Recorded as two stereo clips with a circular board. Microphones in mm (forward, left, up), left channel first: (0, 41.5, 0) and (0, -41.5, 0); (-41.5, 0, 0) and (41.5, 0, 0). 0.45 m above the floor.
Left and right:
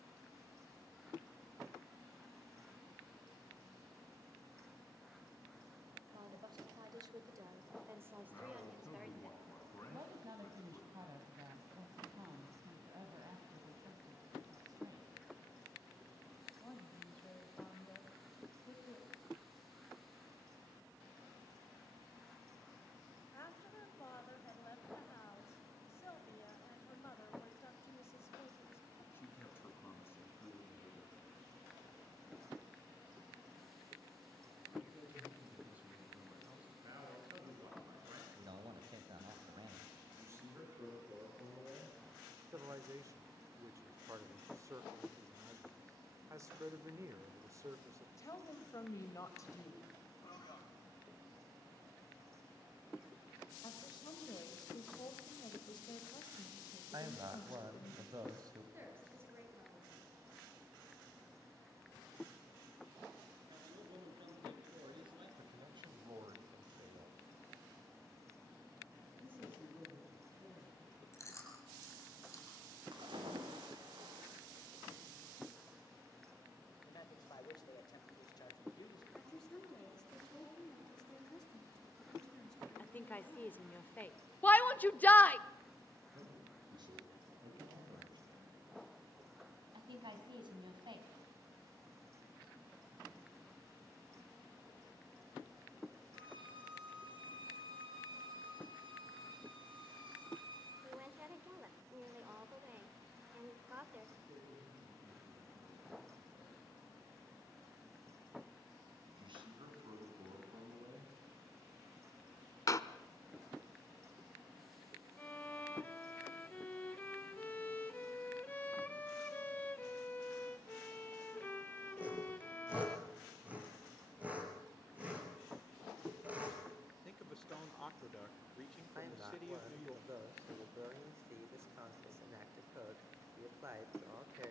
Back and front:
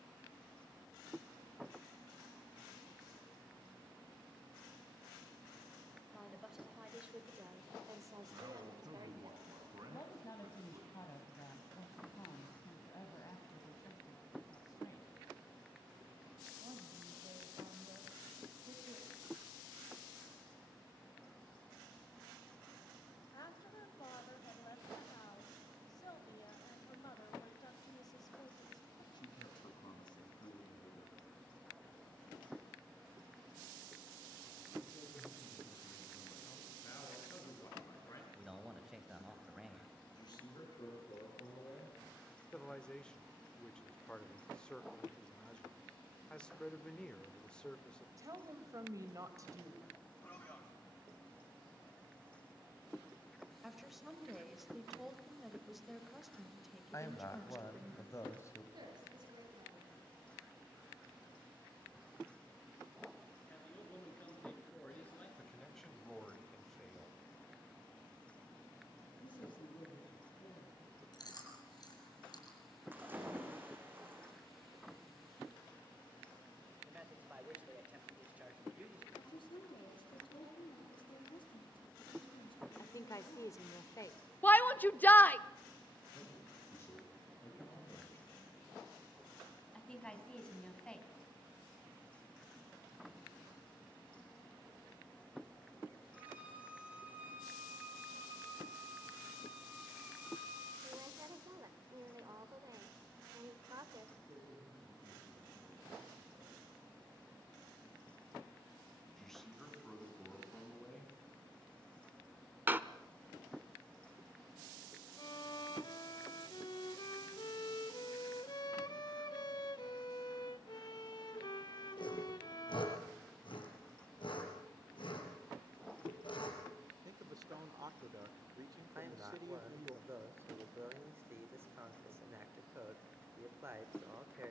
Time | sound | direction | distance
6.1 | a woman speaking | 90° right | 3 m
8.3 | a man speaking | 35° left | 4 m
9.8 | a woman speaking | 130° right | 2.5 m
16.6 | a woman speaking | 20° left | 3 m
23.3 | a woman speaking | 145° left | 3 m
29.1 | a man speaking | 155° left | 4.5 m
34.8 | a man speaking | 160° right | 4.5 m
36.8 | a man speaking | 130° right | 8 m
38.4 | a man speaking | 85° right | 2 m
40.1 | a man speaking | 145° right | 9 m
42.5 | a man speaking | 105° right | 1.6 m
48.2 | a woman speaking | 45° left | 3 m
50.2 | a man speaking | 125° left | 2.5 m
53.6 | a woman speaking | 90° left | 2.5 m
56.9 | a man speaking | 125° right | 2.5 m
58.7 | a woman speaking | 30° right | 8 m
63.5 | a man speaking | 105° right | 5.5 m
65.4 | a man speaking | 95° right | 2.5 m
69.2 | a man speaking | 155° right | 7 m
71.1 | chewing | 145° left | 6.5 m
72.9 | a splash | 65° right | 5 m
76.9 | a man speaking | 70° left | 2.5 m
79.2 | a woman speaking | 170° left | 9 m
82.8 | a woman speaking | 150° left | 1.2 m
84.4 | a shout | 140° left | 0.8 m
86.1 | a man speaking | 120° right | 8.5 m
89.7 | a woman speaking | 100° right | 4 m
96.1 | a violin | 70° right | 6.5 m
100.8 | a woman speaking | 30° right | 1.6 m
104.2 | a man speaking | 50° right | 5.5 m
109.1 | a man speaking | 95° right | 5.5 m
112.7 | a door slam | 60° left | 1.0 m
115.2 | a violin | 160° left | 1.0 m
122.0 | sawing | 160° right | 4 m
127.0 | a man speaking | 10° left | 1.2 m
128.9 | a man speaking | 50° right | 1.8 m